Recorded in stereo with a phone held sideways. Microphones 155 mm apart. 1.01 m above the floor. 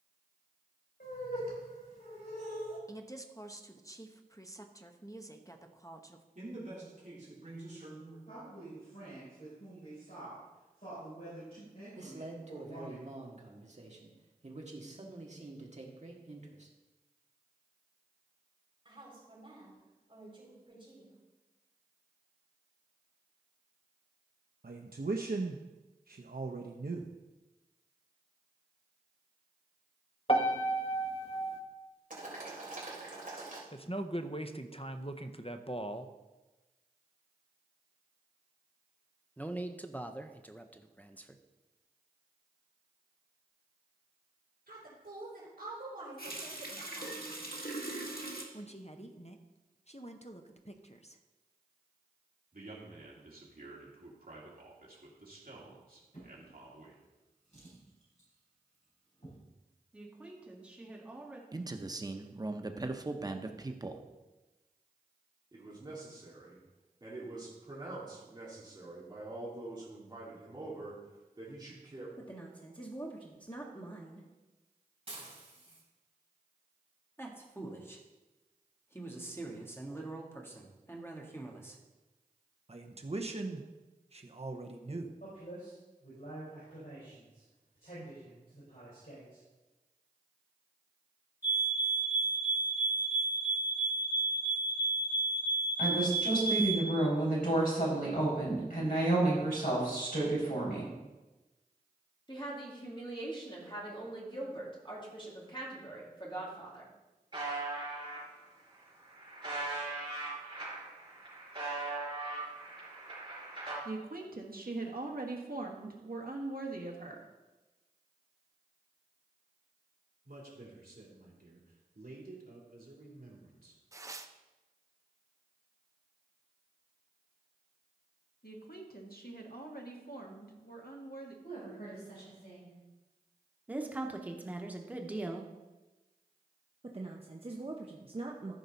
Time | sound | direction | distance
1.0 | laughter | 85° left | 5.5 m
2.9 | a woman speaking | 20° left (ahead or behind) | 0.8 m
6.3 | a man speaking | 55° right (ahead or behind) | 3 m
8.3 | a woman speaking | 65° left (ahead or behind) | 5 m
11.9 | a man speaking | 50° right (ahead or behind) | 1.6 m
18.9 | a woman speaking | 35° right (ahead or behind) | 5 m
24.6 | a man speaking | 75° right (ahead or behind) | 0.7 m
30.3 | a piano | 40° left (ahead or behind) | 1.0 m
32.1 | boiling | 60° right (ahead or behind) | 3 m
33.7 | a man speaking | 40° left (ahead or behind) | 0.6 m
39.4 | a man speaking | 10° left (ahead or behind) | 0.5 m
44.7 | a woman speaking | 80° right | 3.5 m
46.2 | a running tap | 75° left (ahead or behind) | 1.4 m
48.5 | a woman speaking | 45° left (ahead or behind) | 0.8 m
52.5 | a man speaking | 70° right (ahead or behind) | 2.5 m
56.1 | a drawer | 50° left (ahead or behind) | 4 m
59.9 | a woman speaking | 10° right (ahead or behind) | 1.8 m
61.5 | a man speaking | 25° right (ahead or behind) | 0.7 m
65.5 | a man speaking | 30° right (ahead or behind) | 1.9 m
72.2 | a woman speaking | 30° left (ahead or behind) | 1.0 m
75.1 | dishes clattering | 40° right (ahead or behind) | 4.5 m
77.2 | a man speaking | 15° left (ahead or behind) | 1.6 m
82.7 | a man speaking | 40° right (ahead or behind) | 0.9 m
85.2 | a man speaking | 75° left (ahead or behind) | 4.5 m
91.4 | a fire alarm | 60° right (ahead or behind) | 3 m
95.8 | a woman speaking | 65° left (ahead or behind) | 5 m
102.3 | a woman speaking | 30° left (ahead or behind) | 2.5 m
107.3 | a buzzer | 30° right (ahead or behind) | 4.5 m
113.8 | a woman speaking | 70° right (ahead or behind) | 1.5 m
120.2 | a man speaking | 80° right | 3 m
123.9 | tearing paper | 20° right (ahead or behind) | 0.6 m
128.4 | a woman speaking | 75° left (ahead or behind) | 1.4 m
131.4 | a woman speaking | 80° left | 5.5 m
133.7 | a woman speaking | 10° right (ahead or behind) | 1.0 m
136.8 | a woman speaking | 40° right (ahead or behind) | 0.7 m